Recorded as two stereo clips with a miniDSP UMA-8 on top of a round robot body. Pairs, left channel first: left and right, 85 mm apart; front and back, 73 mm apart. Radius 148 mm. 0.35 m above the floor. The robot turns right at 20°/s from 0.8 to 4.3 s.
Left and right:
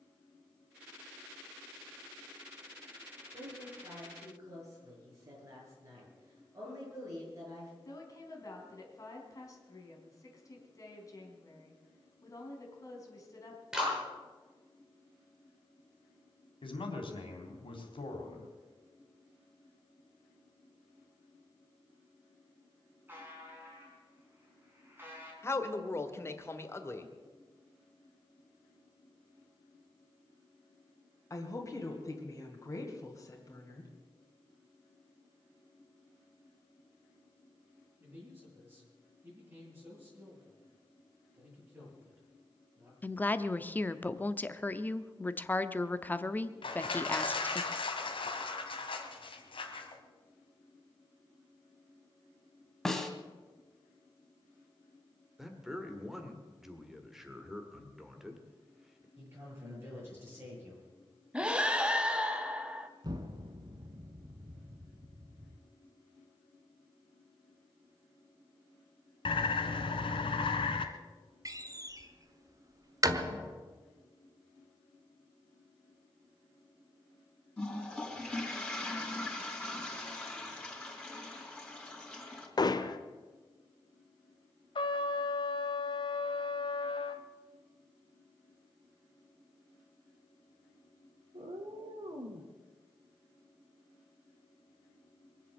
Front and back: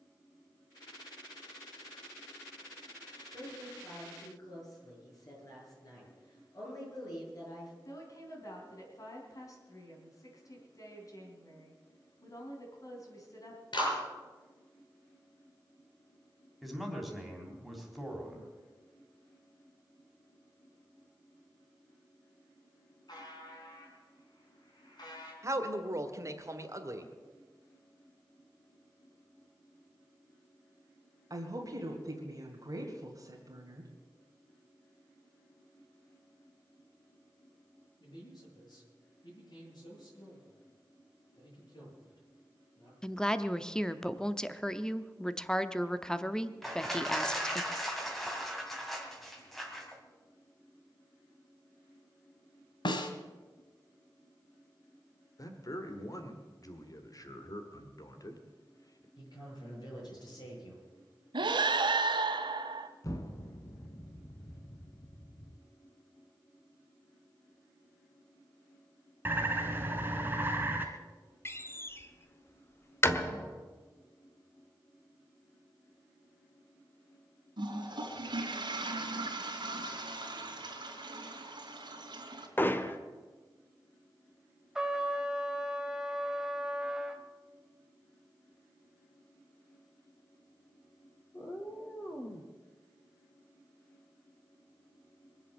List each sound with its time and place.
3.3 s a woman speaking: 55° right, 9.5 m; by 7.7 s 35° right, 9.5 m
7.8 s a woman speaking: 40° left, 4 m
13.7 s a clap: 10° right, 7.5 m
16.6 s a man speaking: 90° left, 3.5 m
23.1 s a buzzer: 25° right, 5 m
25.4 s a man speaking: 145° left, 2 m
31.3 s a woman speaking: 145° left, 2.5 m
38.0 s a man speaking: 25° right, 9.5 m
43.0 s a woman speaking: 65° left, 0.9 m
46.6 s crushing: 85° left, 2.5 m
52.9 s a snare drum: 5° left, 1.6 m
55.4 s a man speaking: 5° right, 1.8 m
59.2 s a man speaking: 30° right, 10 m
61.3 s breathing: 170° right, 0.8 m
63.0 s an explosion: 45° right, 1.1 m
69.2 s a bird: 115° left, 0.9 m
71.5 s a door slam: 50° right, 1.6 m
77.6 s a toilet flushing: 170° left, 3 m
82.6 s hammering: 60° left, 1.0 m
84.8 s a trumpet: 100° left, 1.3 m
91.3 s a cat meowing: 60° right, 2.5 m